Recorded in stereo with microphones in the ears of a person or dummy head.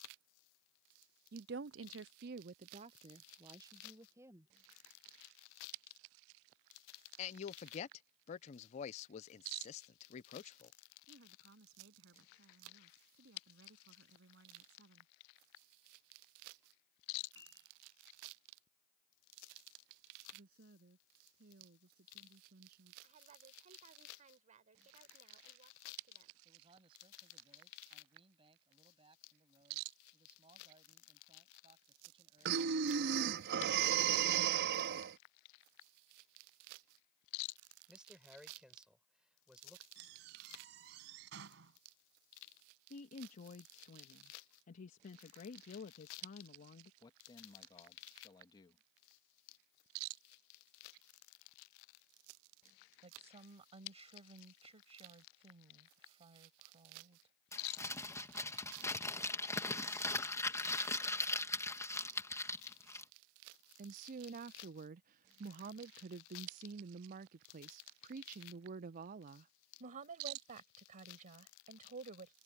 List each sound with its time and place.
1.3 s a woman speaking: 50° right (ahead or behind); by 4.5 s 15° right (ahead or behind)
7.2 s a man speaking: 40° left (ahead or behind)
11.1 s a woman speaking: 75° right (ahead or behind)
17.4 s a piano: 20° left (ahead or behind)
20.3 s a woman speaking: 60° right (ahead or behind)
23.0 s a woman speaking: 45° right (ahead or behind)
26.4 s a man speaking: 30° right (ahead or behind)
32.5 s breathing: 65° right (ahead or behind)
37.9 s a man speaking: 5° right (ahead or behind)
40.0 s a door slam: 75° right (ahead or behind)
42.9 s a woman speaking: 50° left (ahead or behind)
47.0 s a man speaking: 25° left (ahead or behind)
53.0 s a woman speaking: 35° right (ahead or behind)
57.5 s crumpling: 15° left (ahead or behind)
63.8 s a woman speaking: 55° right (ahead or behind)
69.8 s a woman speaking: 45° right (ahead or behind)